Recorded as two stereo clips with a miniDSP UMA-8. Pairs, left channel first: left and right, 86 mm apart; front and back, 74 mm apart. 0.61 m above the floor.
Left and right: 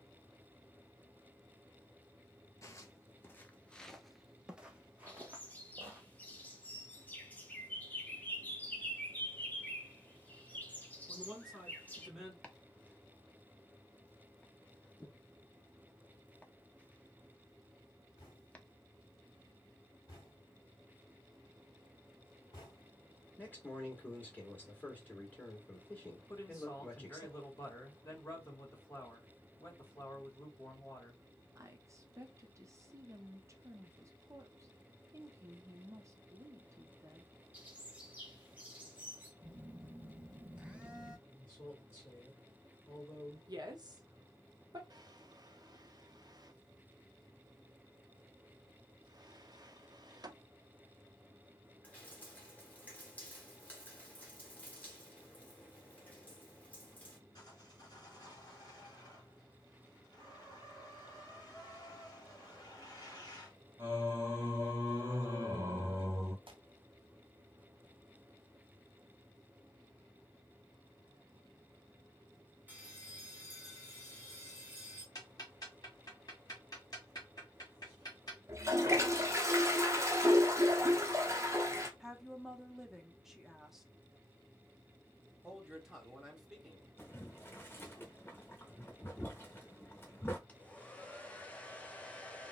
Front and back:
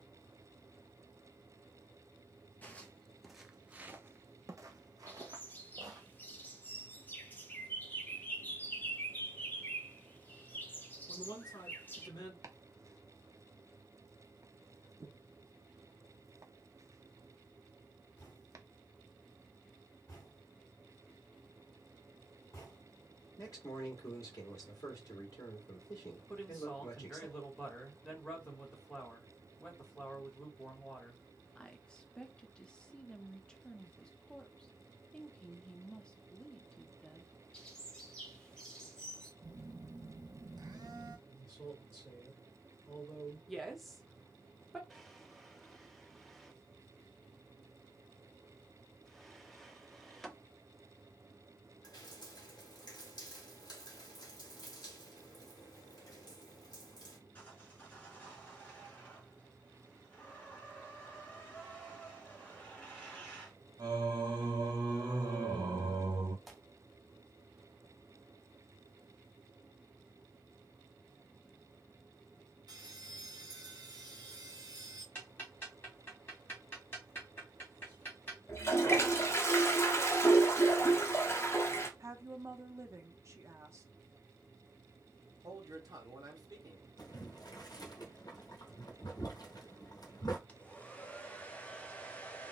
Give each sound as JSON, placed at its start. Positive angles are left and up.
{"t": 2.6, "sound": "footsteps", "azimuth_deg": 55, "distance_m": 0.7}
{"t": 5.1, "sound": "a bird", "azimuth_deg": 40, "distance_m": 0.7}
{"t": 11.1, "sound": "a man speaking", "azimuth_deg": 0, "distance_m": 1.8}
{"t": 12.4, "sound": "chopping", "azimuth_deg": 160, "distance_m": 0.5}
{"t": 18.2, "sound": "knocking", "azimuth_deg": 45, "distance_m": 2.0}
{"t": 23.4, "sound": "a man speaking", "azimuth_deg": 25, "distance_m": 1.9}
{"t": 26.3, "sound": "a man speaking", "azimuth_deg": 60, "distance_m": 1.4}
{"t": 31.6, "sound": "a woman speaking", "azimuth_deg": -70, "distance_m": 0.7}
{"t": 37.5, "sound": "a bird", "azimuth_deg": -65, "distance_m": 0.9}
{"t": 39.4, "sound": "a phone buzzing", "azimuth_deg": -165, "distance_m": 0.7}
{"t": 41.3, "sound": "a man speaking", "azimuth_deg": 55, "distance_m": 1.5}
{"t": 43.5, "sound": "a woman speaking", "azimuth_deg": -90, "distance_m": 0.9}
{"t": 44.9, "sound": "a drawer", "azimuth_deg": -90, "distance_m": 0.5}
{"t": 51.8, "sound": "dripping", "azimuth_deg": 20, "distance_m": 1.5}
{"t": 57.4, "sound": "sawing", "azimuth_deg": 60, "distance_m": 2.0}
{"t": 63.8, "sound": "singing", "azimuth_deg": -150, "distance_m": 1.1}
{"t": 66.5, "sound": "tearing paper", "azimuth_deg": -90, "distance_m": 0.7}
{"t": 72.7, "sound": "a bell", "azimuth_deg": -160, "distance_m": 1.2}
{"t": 75.2, "sound": "ticking", "azimuth_deg": 55, "distance_m": 2.0}
{"t": 78.5, "sound": "a toilet flushing", "azimuth_deg": -45, "distance_m": 0.7}
{"t": 82.0, "sound": "a woman speaking", "azimuth_deg": -175, "distance_m": 0.7}
{"t": 85.4, "sound": "a man speaking", "azimuth_deg": -175, "distance_m": 1.3}
{"t": 87.0, "sound": "boiling", "azimuth_deg": 25, "distance_m": 0.7}
{"t": 90.5, "sound": "a hair dryer", "azimuth_deg": 45, "distance_m": 0.5}